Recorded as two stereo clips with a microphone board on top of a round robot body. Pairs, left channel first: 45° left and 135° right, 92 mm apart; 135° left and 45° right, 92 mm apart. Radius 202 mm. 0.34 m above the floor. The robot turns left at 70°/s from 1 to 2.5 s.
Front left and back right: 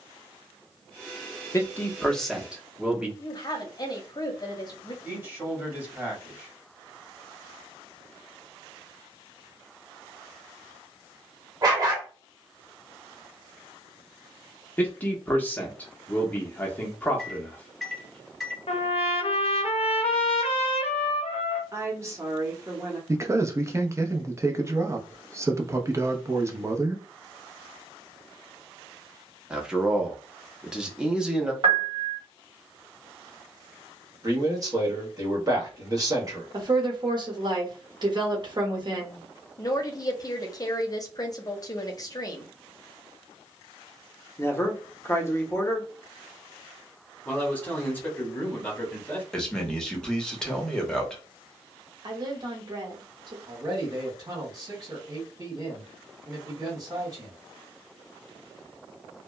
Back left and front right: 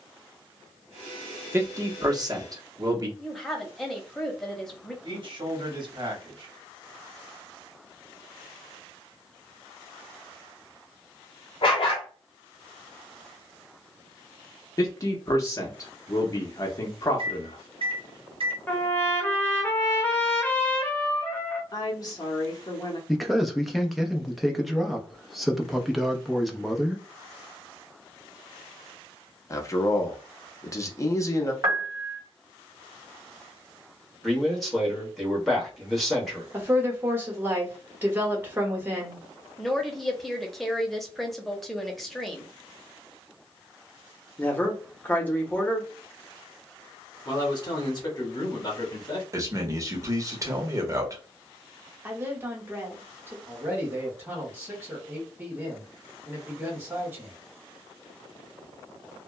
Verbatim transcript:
fifty percent will be... You haven't any proof that it is... Each shouldered his package. fifty percent will be, I think, profit enough. I'm sorry for when I... Because we can't get him to take a drop, said the puppy dog boy's mother. After all, it is easy enough. Three minutes later, they were back in the center. A further force of life developed from within. Nor did he appear to carry this principle to an extreme. Never? Cried the reporter. While I was telling Inspector Groom about her confession. As many as you please to tell me about. I lived on bread. Already they have tunneled six or eight feet in and have begun slouching.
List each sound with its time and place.
1.5 s a man speaking: 5° left, 1.1 m; by 3.1 s 60° right, 1.1 m
3.2 s a woman speaking: 50° left, 1.0 m
5.0 s a man speaking: 70° right, 1.4 m
11.6 s a dog barking: 175° left, 1.1 m
14.8 s a man speaking: 110° left, 0.9 m
17.2 s a microwave: 45° right, 1.3 m
18.7 s a trumpet: 65° left, 0.7 m
21.7 s a woman speaking: 170° left, 1.2 m
23.1 s a man speaking: 135° right, 0.8 m
29.5 s a man speaking: 150° left, 1.0 m
31.6 s a piano: 100° right, 1.3 m
34.2 s a man speaking: 135° right, 1.5 m
36.5 s a woman speaking: 110° right, 1.3 m
39.6 s a woman speaking: 50° left, 1.0 m
44.4 s a man speaking: 80° left, 1.1 m
47.2 s a man speaking: 110° left, 1.3 m
49.3 s a man speaking: 35° right, 1.2 m
52.0 s a woman speaking: 110° right, 1.3 m
53.5 s a man speaking: 110° right, 1.9 m